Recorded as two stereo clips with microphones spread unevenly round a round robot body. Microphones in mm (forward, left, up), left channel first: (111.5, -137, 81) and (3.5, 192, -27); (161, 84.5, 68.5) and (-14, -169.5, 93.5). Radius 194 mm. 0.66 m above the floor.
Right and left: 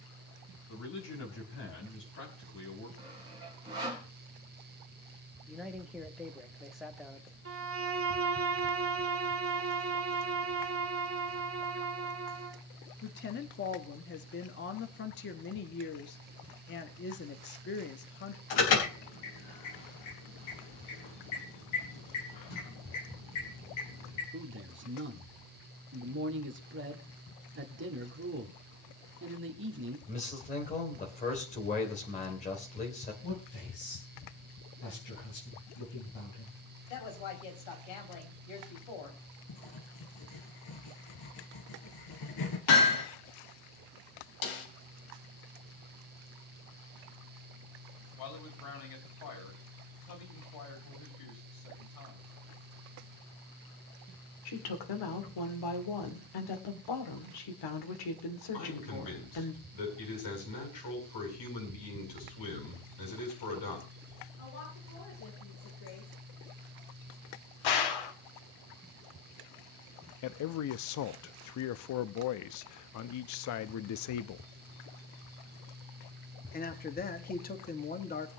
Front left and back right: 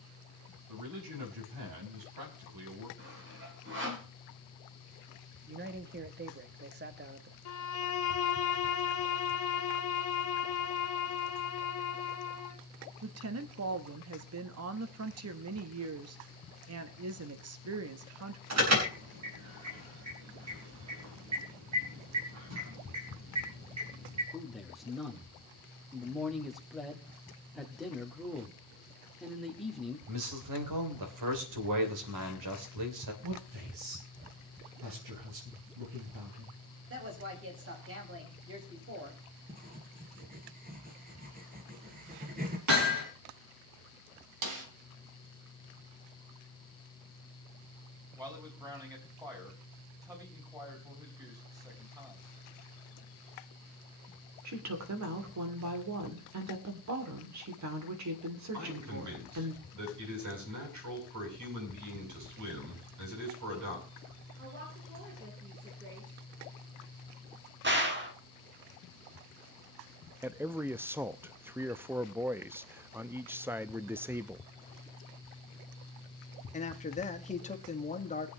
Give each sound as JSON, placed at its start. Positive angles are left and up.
{"t": 0.7, "sound": "a man speaking", "azimuth_deg": -135, "distance_m": 4.5}
{"t": 3.0, "sound": "sawing", "azimuth_deg": 180, "distance_m": 3.0}
{"t": 5.5, "sound": "a man speaking", "azimuth_deg": -175, "distance_m": 1.0}
{"t": 7.5, "sound": "a violin", "azimuth_deg": 85, "distance_m": 1.5}
{"t": 13.0, "sound": "a woman speaking", "azimuth_deg": -140, "distance_m": 1.2}
{"t": 18.5, "sound": "an alarm", "azimuth_deg": -95, "distance_m": 6.0}
{"t": 24.3, "sound": "a man speaking", "azimuth_deg": 145, "distance_m": 1.4}
{"t": 30.1, "sound": "a man speaking", "azimuth_deg": -145, "distance_m": 2.5}
{"t": 33.2, "sound": "a man speaking", "azimuth_deg": -115, "distance_m": 4.0}
{"t": 36.9, "sound": "a woman speaking", "azimuth_deg": -85, "distance_m": 5.0}
{"t": 39.5, "sound": "writing", "azimuth_deg": -65, "distance_m": 3.0}
{"t": 42.7, "sound": "hammering", "azimuth_deg": -100, "distance_m": 6.5}
{"t": 44.4, "sound": "a snare drum", "azimuth_deg": -110, "distance_m": 2.5}
{"t": 48.2, "sound": "a man speaking", "azimuth_deg": -45, "distance_m": 5.0}
{"t": 54.5, "sound": "a woman speaking", "azimuth_deg": -100, "distance_m": 2.5}
{"t": 58.5, "sound": "a man speaking", "azimuth_deg": -105, "distance_m": 8.0}
{"t": 64.4, "sound": "a woman speaking", "azimuth_deg": -75, "distance_m": 8.0}
{"t": 67.6, "sound": "a gunshot", "azimuth_deg": -75, "distance_m": 2.0}
{"t": 70.2, "sound": "a man speaking", "azimuth_deg": -40, "distance_m": 0.6}
{"t": 76.5, "sound": "a man speaking", "azimuth_deg": 0, "distance_m": 1.6}